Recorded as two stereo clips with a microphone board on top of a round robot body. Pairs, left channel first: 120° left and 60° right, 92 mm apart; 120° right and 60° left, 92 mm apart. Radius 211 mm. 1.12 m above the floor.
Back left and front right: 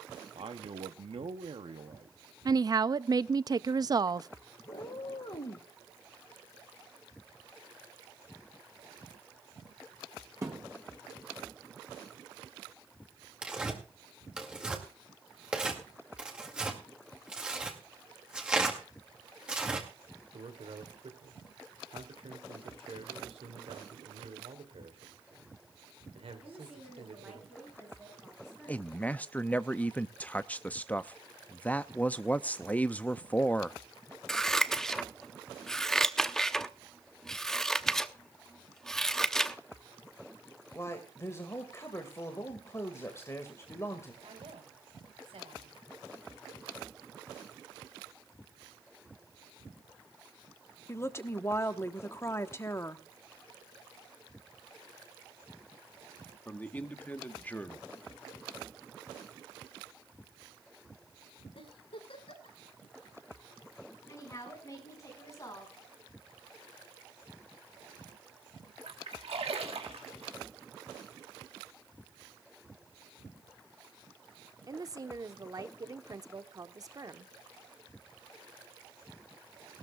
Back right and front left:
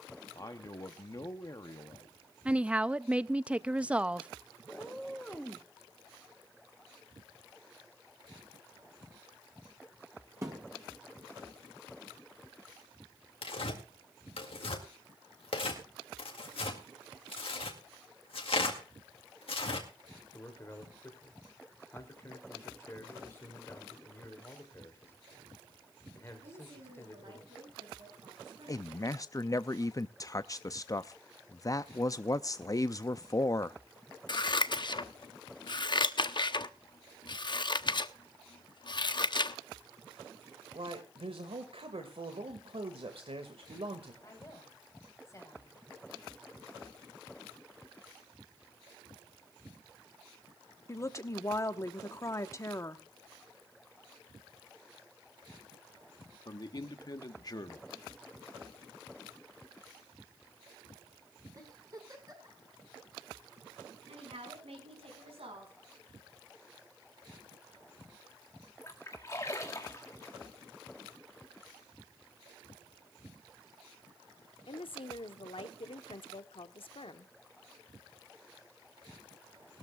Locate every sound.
0.3 s a man speaking: 70° right, 0.9 m
2.5 s a woman speaking: 15° right, 0.5 m
4.7 s a cat meowing: 160° left, 0.8 m
10.4 s a thud: straight ahead, 0.5 m
13.4 s tearing paper: 140° right, 1.9 m
20.3 s a man speaking: 55° right, 3 m
26.4 s a woman speaking: 20° left, 9 m
28.7 s a man speaking: 170° right, 0.6 m
34.3 s scissors: 155° right, 1.0 m
40.8 s a man speaking: 60° left, 2 m
44.2 s a woman speaking: 60° right, 5 m
50.9 s a woman speaking: straight behind, 1.3 m
56.5 s a man speaking: 170° right, 1.3 m
61.5 s a giggle: 110° left, 5.5 m
64.1 s a woman speaking: 60° left, 6 m
68.8 s a splash: 60° right, 2 m
74.7 s a woman speaking: 110° right, 1.3 m